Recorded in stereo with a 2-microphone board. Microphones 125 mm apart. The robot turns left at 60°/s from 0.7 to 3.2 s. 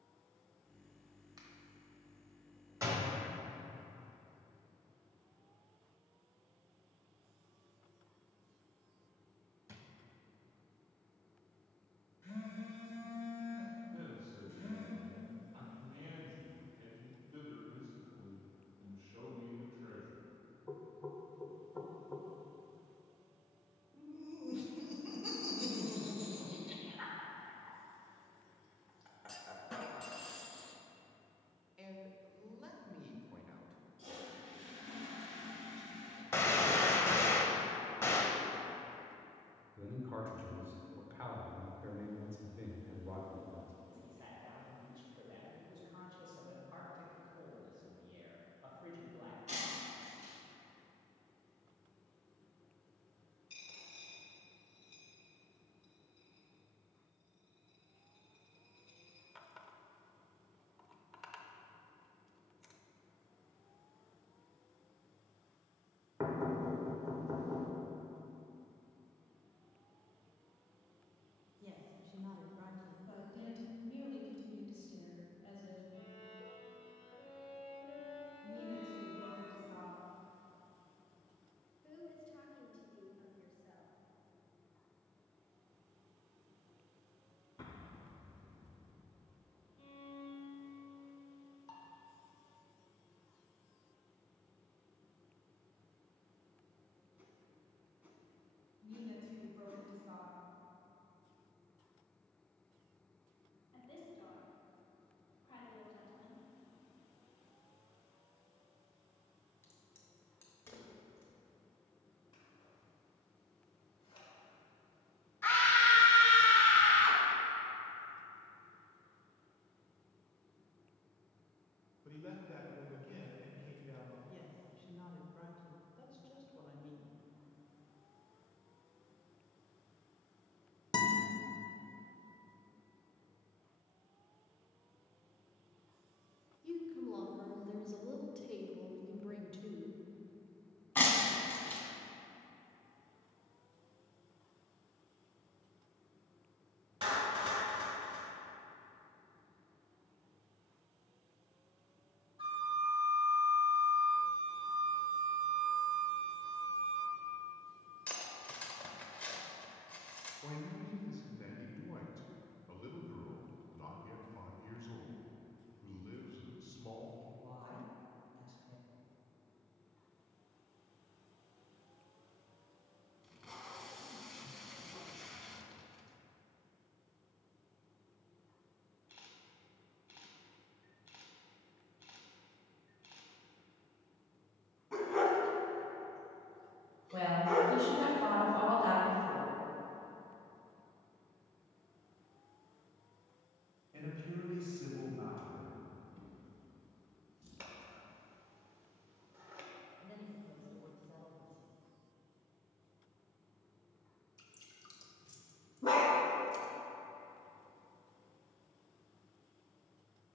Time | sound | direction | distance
1.4 | a finger snap | 35° right (ahead or behind) | 1.1 m
2.8 | a door slam | 25° right (ahead or behind) | 1.3 m
9.7 | a drawer | 25° right (ahead or behind) | 0.6 m
12.2 | a phone buzzing | 20° left (ahead or behind) | 1.5 m
13.9 | a man speaking | 40° right (ahead or behind) | 1.8 m
20.7 | knocking | 10° left (ahead or behind) | 0.5 m
23.9 | laughter | 10° right (ahead or behind) | 1.0 m
29.3 | a clunk | 5° left (ahead or behind) | 0.7 m
31.8 | a man speaking | 5° right (ahead or behind) | 0.8 m
34.0 | a toilet flushing | 65° right (ahead or behind) | 1.7 m
36.3 | a gunshot | 20° left (ahead or behind) | 0.5 m
39.8 | a man speaking | 20° right (ahead or behind) | 0.8 m
43.9 | a man speaking | 35° right (ahead or behind) | 1.9 m
49.5 | breaking glass | 65° right (ahead or behind) | 1.9 m
53.5 | a dropped coin | 45° left (ahead or behind) | 1.3 m
59.4 | a running tap | centre (ahead or behind) | 0.5 m
66.2 | knocking | 25° right (ahead or behind) | 1.0 m
71.6 | a woman speaking | 30° right (ahead or behind) | 0.9 m
73.1 | a woman speaking | 55° left (ahead or behind) | 1.6 m
75.9 | a violin | 50° left (ahead or behind) | 1.0 m
78.4 | a woman speaking | 45° left (ahead or behind) | 1.1 m
81.8 | a woman speaking | 10° left (ahead or behind) | 1.0 m
87.6 | an explosion | 30° left (ahead or behind) | 0.6 m
89.8 | a violin | 55° left (ahead or behind) | 0.5 m
91.7 | dishes clattering | 30° left (ahead or behind) | 0.9 m
97.2 | a whoosh | 15° right (ahead or behind) | 1.0 m
98.8 | a woman speaking | 45° right (ahead or behind) | 1.9 m
103.7 | a woman speaking | 45° left (ahead or behind) | 1.7 m
109.6 | a crack | 20° left (ahead or behind) | 1.1 m
112.3 | scissors | 45° left (ahead or behind) | 1.5 m
115.4 | a scream | 20° left (ahead or behind) | 1.0 m
122.0 | a man speaking | 20° left (ahead or behind) | 1.0 m
124.3 | a woman speaking | 10° left (ahead or behind) | 0.9 m
130.9 | a guitar | 35° left (ahead or behind) | 0.6 m
136.6 | a woman speaking | 5° left (ahead or behind) | 0.9 m
140.9 | breaking glass | 15° left (ahead or behind) | 0.9 m
147.0 | a clap | 45° right (ahead or behind) | 1.9 m
152.4 | a flute | 45° right (ahead or behind) | 0.7 m
158.1 | cutlery clinking | 10° left (ahead or behind) | 0.7 m
160.4 | a man speaking | 30° left (ahead or behind) | 0.8 m
167.2 | a woman speaking | 45° right (ahead or behind) | 1.1 m
173.2 | tape being pulled | centre (ahead or behind) | 0.5 m
179.1 | a camera shutter | 20° right (ahead or behind) | 0.9 m
184.9 | a dog barking | 5° left (ahead or behind) | 1.1 m
187.1 | a woman speaking | 30° right (ahead or behind) | 1.6 m
193.9 | a man speaking | 45° right (ahead or behind) | 1.5 m
196.2 | a drawer | 60° right (ahead or behind) | 1.2 m
197.6 | scissors | 20° right (ahead or behind) | 0.7 m
200.0 | a woman speaking | 20° left (ahead or behind) | 1.2 m
204.4 | dripping | 30° left (ahead or behind) | 0.7 m
205.8 | a dog barking | 40° left (ahead or behind) | 1.4 m